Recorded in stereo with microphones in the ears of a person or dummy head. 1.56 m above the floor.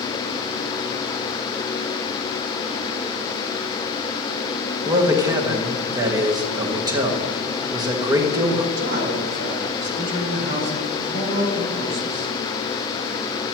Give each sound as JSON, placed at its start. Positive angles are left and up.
{"t": 4.8, "sound": "a man speaking", "side_deg": -25, "distance_m": 1.5}
{"t": 8.8, "sound": "a man speaking", "side_deg": -70, "distance_m": 5.5}